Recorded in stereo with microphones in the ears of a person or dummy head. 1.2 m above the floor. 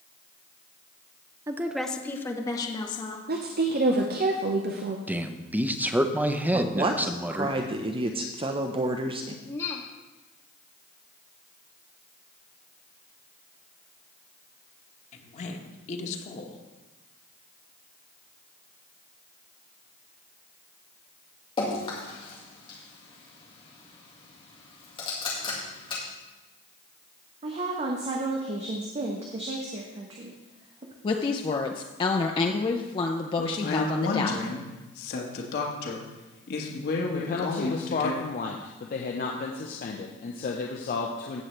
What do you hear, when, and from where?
1.5 s a woman speaking: 20° right (ahead or behind), 0.5 m; by 3.2 s 25° left (ahead or behind), 1.3 m
3.3 s a woman speaking: 50° right (ahead or behind), 0.8 m
5.1 s a man speaking: 10° right (ahead or behind), 0.7 m
6.5 s a woman speaking: 25° right (ahead or behind), 0.8 m
9.4 s a woman speaking: 25° left (ahead or behind), 1.0 m
15.1 s a woman speaking: 40° left (ahead or behind), 1.3 m
21.6 s dripping: 30° left (ahead or behind), 1.8 m
27.4 s a woman speaking: 30° right (ahead or behind), 1.0 m
31.0 s a woman speaking: 25° left (ahead or behind), 0.6 m
33.4 s a man speaking: 60° left (ahead or behind), 1.5 m
37.1 s a woman speaking: 50° left (ahead or behind), 0.8 m